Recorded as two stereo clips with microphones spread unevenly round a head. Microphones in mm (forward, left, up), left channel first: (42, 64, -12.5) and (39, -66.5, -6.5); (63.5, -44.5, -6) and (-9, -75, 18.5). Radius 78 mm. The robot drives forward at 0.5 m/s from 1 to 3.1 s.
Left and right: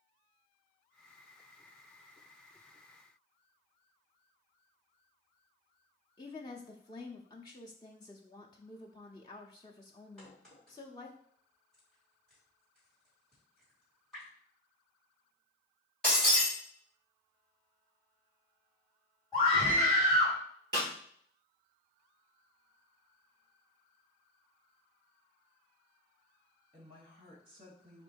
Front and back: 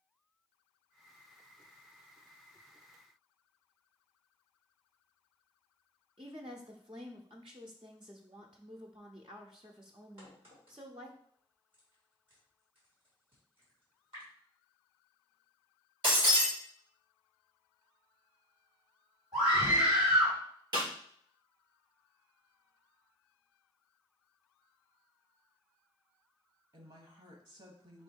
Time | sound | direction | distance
6.2 | a woman speaking | 155° left | 0.6 m
10.2 | a crack | 175° left | 2 m
16.0 | breaking glass | 175° left | 2 m
19.3 | a scream | 155° left | 1.9 m
20.7 | a snare drum | 150° right | 3 m
26.7 | a woman speaking | 155° right | 1.3 m